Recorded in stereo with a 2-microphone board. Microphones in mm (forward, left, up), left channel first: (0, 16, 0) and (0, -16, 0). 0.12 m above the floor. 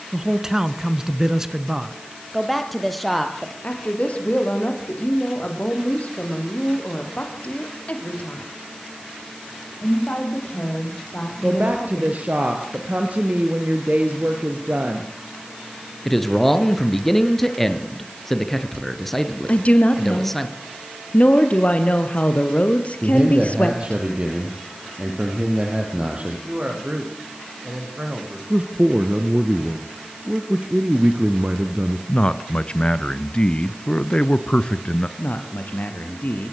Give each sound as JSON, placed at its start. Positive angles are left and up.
{"t": 0.1, "sound": "a man speaking", "side_deg": -20, "distance_m": 1.2}
{"t": 2.3, "sound": "a woman speaking", "side_deg": 5, "distance_m": 3.0}
{"t": 3.6, "sound": "a woman speaking", "side_deg": 45, "distance_m": 5.0}
{"t": 9.8, "sound": "a woman speaking", "side_deg": 35, "distance_m": 8.0}
{"t": 11.4, "sound": "a woman speaking", "side_deg": -50, "distance_m": 2.0}
{"t": 16.1, "sound": "a man speaking", "side_deg": 5, "distance_m": 2.0}
{"t": 19.5, "sound": "a woman speaking", "side_deg": 40, "distance_m": 2.5}
{"t": 23.0, "sound": "a man speaking", "side_deg": -35, "distance_m": 4.0}
{"t": 26.5, "sound": "a man speaking", "side_deg": -40, "distance_m": 6.0}
{"t": 28.5, "sound": "a man speaking", "side_deg": -40, "distance_m": 1.8}
{"t": 32.1, "sound": "a man speaking", "side_deg": 30, "distance_m": 1.2}
{"t": 35.2, "sound": "a man speaking", "side_deg": 60, "distance_m": 2.0}